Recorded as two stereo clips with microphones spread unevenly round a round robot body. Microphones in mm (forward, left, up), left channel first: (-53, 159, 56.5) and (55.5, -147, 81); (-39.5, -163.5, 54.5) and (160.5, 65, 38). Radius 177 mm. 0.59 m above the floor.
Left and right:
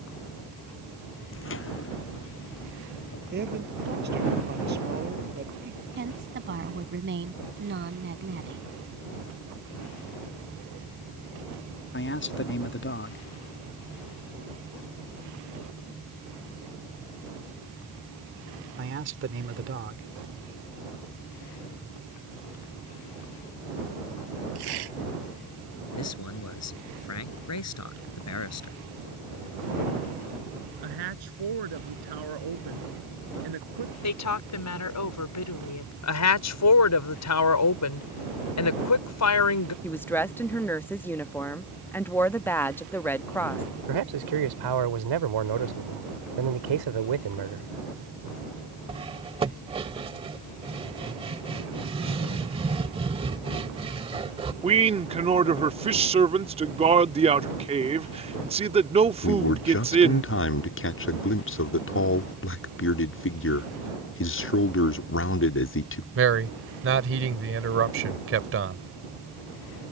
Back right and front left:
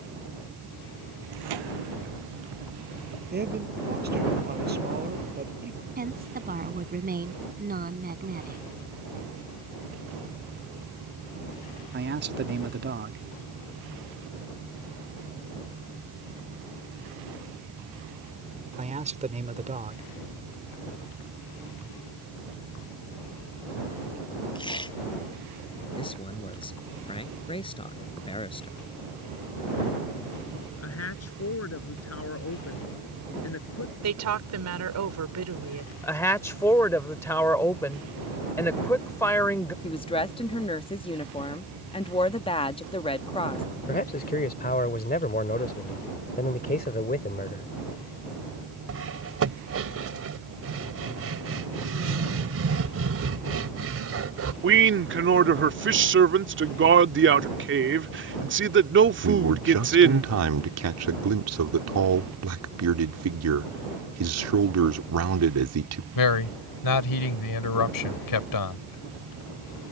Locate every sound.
1.3 s footsteps: 55° left
3.3 s a man speaking: 10° right
6.0 s a woman speaking: 10° right
11.9 s a man speaking: 80° left
18.8 s a man speaking: 15° right
24.6 s tearing paper: 55° right
26.0 s a man speaking: 155° left
30.8 s a woman speaking: 90° right
34.0 s a woman speaking: 80° left
36.0 s a woman speaking: 145° left
39.8 s a woman speaking: 175° left
43.9 s a man speaking: 70° right
48.9 s cutlery clinking: 5° left
54.6 s a man speaking: 5° left
59.2 s a man speaking: 70° left
66.2 s a man speaking: 125° right